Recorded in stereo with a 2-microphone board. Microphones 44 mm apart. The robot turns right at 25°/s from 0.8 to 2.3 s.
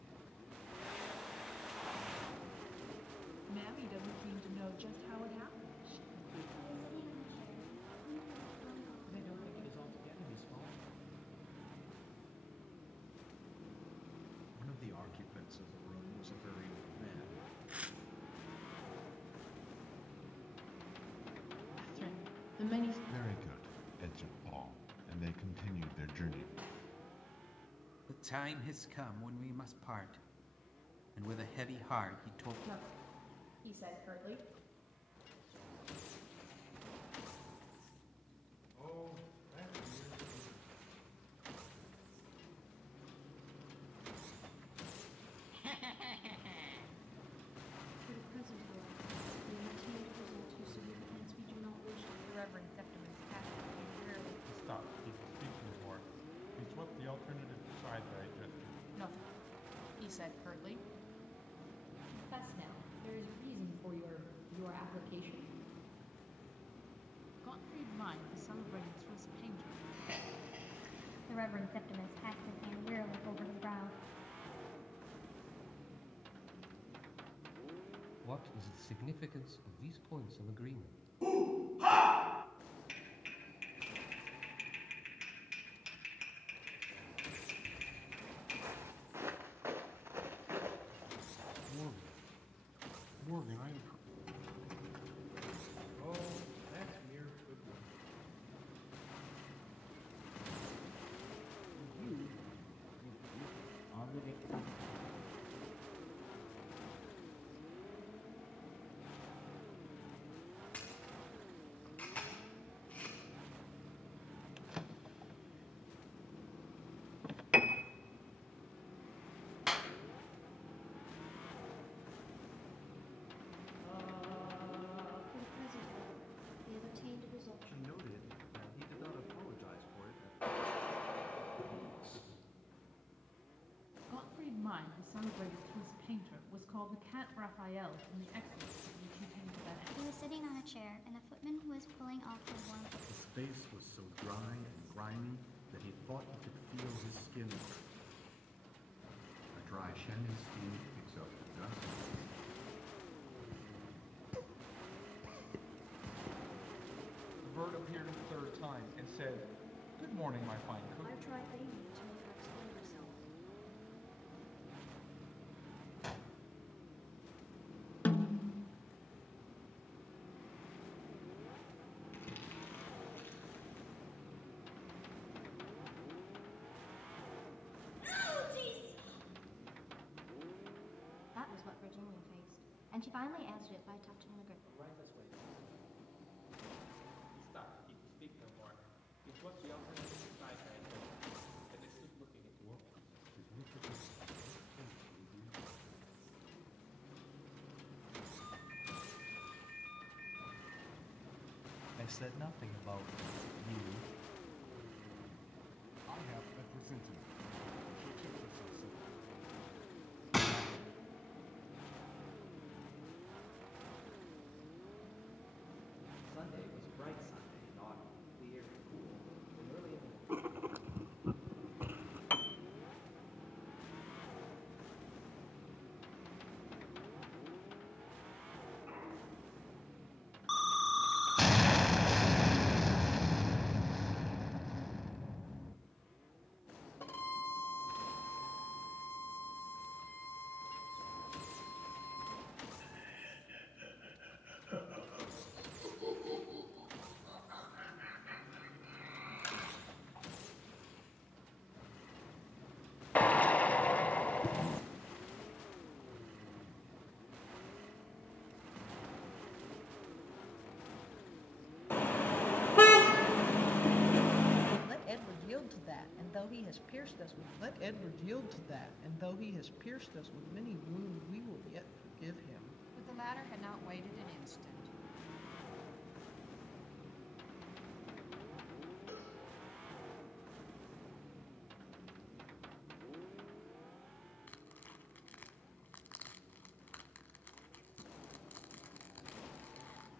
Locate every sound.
3.5 s a woman speaking: 35° right (ahead or behind), 2 m
6.6 s a woman speaking: 60° left (ahead or behind), 8 m
9.1 s a man speaking: 55° left (ahead or behind), 1.7 m
14.6 s a man speaking: 15° left (ahead or behind), 3 m
17.7 s tearing paper: 35° right (ahead or behind), 1.0 m
21.8 s a woman speaking: 15° left (ahead or behind), 3 m
23.1 s a man speaking: 15° left (ahead or behind), 1.1 m
26.6 s knocking: 40° right (ahead or behind), 8 m
28.1 s a man speaking: 15° right (ahead or behind), 1.4 m
32.6 s a woman speaking: 70° right (ahead or behind), 7 m
38.7 s a man speaking: 35° left (ahead or behind), 5 m
45.5 s laughter: 35° right (ahead or behind), 1.4 m
48.0 s a woman speaking: 30° right (ahead or behind), 3 m
52.3 s a woman speaking: 15° right (ahead or behind), 1.0 m
54.5 s a man speaking: centre (ahead or behind), 1.5 m
59.0 s a woman speaking: 5° right (ahead or behind), 1.6 m
62.1 s a woman speaking: 60° right (ahead or behind), 5 m
67.4 s a woman speaking: centre (ahead or behind), 1.5 m
69.9 s a hiss: 45° right (ahead or behind), 4 m
71.3 s a woman speaking: 45° left (ahead or behind), 1.4 m
78.2 s a man speaking: 5° left (ahead or behind), 1.2 m
81.2 s a shout: 25° right (ahead or behind), 1.1 m
82.9 s a clap: 15° right (ahead or behind), 5 m
87.7 s footsteps: 65° right (ahead or behind), 0.6 m; by 91.6 s 80° right, 4.5 m
91.7 s a man speaking: 35° right (ahead or behind), 1.3 m
94.1 s typing on a keyboard: 25° right (ahead or behind), 5 m
96.0 s a man speaking: 40° right (ahead or behind), 5 m
101.8 s a man speaking: 45° left (ahead or behind), 1.6 m
104.4 s a piano: 45° left (ahead or behind), 0.6 m
110.7 s a camera shutter: 45° left (ahead or behind), 5.5 m
114.6 s a drawer: 15° right (ahead or behind), 0.6 m
117.5 s a piano: 30° right (ahead or behind), 1.1 m
119.7 s a clap: 10° right (ahead or behind), 1.6 m
123.8 s singing: 60° left (ahead or behind), 7 m
125.3 s a woman speaking: 25° right (ahead or behind), 3.5 m
127.7 s a man speaking: 50° left (ahead or behind), 2 m
130.4 s a drill: 40° left (ahead or behind), 8 m
134.1 s a woman speaking: 45° right (ahead or behind), 1.8 m
140.0 s a woman speaking: 5° left (ahead or behind), 1.4 m
143.1 s a man speaking: 55° right (ahead or behind), 2.5 m
149.5 s a man speaking: 30° right (ahead or behind), 2.5 m
152.1 s a pop: 40° right (ahead or behind), 2 m
157.4 s a man speaking: 30° right (ahead or behind), 1.7 m
161.0 s a woman speaking: 15° left (ahead or behind), 3.5 m
166.0 s a gunshot: 5° left (ahead or behind), 1.2 m
168.1 s a snare drum: 45° left (ahead or behind), 1.4 m
172.1 s crumpling: 65° left (ahead or behind), 5.5 m
177.9 s a shout: 50° left (ahead or behind), 6.5 m
181.3 s a woman speaking: 30° right (ahead or behind), 2.5 m
184.7 s a man speaking: 55° right (ahead or behind), 6.5 m
187.3 s a man speaking: 30° left (ahead or behind), 6.5 m
192.6 s a man speaking: 25° left (ahead or behind), 3 m
198.4 s a ringtone: 25° left (ahead or behind), 4.5 m
202.0 s a man speaking: 20° left (ahead or behind), 1.3 m
206.1 s a man speaking: 35° right (ahead or behind), 1.3 m
210.3 s a gunshot: centre (ahead or behind), 2.0 m
216.2 s a man speaking: 25° left (ahead or behind), 6.5 m
220.3 s writing: 60° right (ahead or behind), 0.6 m
222.3 s a piano: 50° left (ahead or behind), 0.5 m
228.9 s a clunk: 55° right (ahead or behind), 5.5 m
230.5 s an explosion: centre (ahead or behind), 1.1 m
237.0 s a violin: 60° left (ahead or behind), 1.4 m
242.8 s laughter: 50° right (ahead or behind), 4 m
249.4 s a splash: 80° left, 9 m
253.2 s a drill: 40° left (ahead or behind), 0.6 m
261.9 s a car horn: 55° left (ahead or behind), 2.5 m
264.9 s a woman speaking: 30° left (ahead or behind), 1.1 m
267.6 s a woman speaking: 5° right (ahead or behind), 1.1 m
272.9 s a woman speaking: centre (ahead or behind), 1.4 m
279.1 s a cowbell: 75° right (ahead or behind), 10 m
284.5 s tearing paper: 50° left (ahead or behind), 1.0 m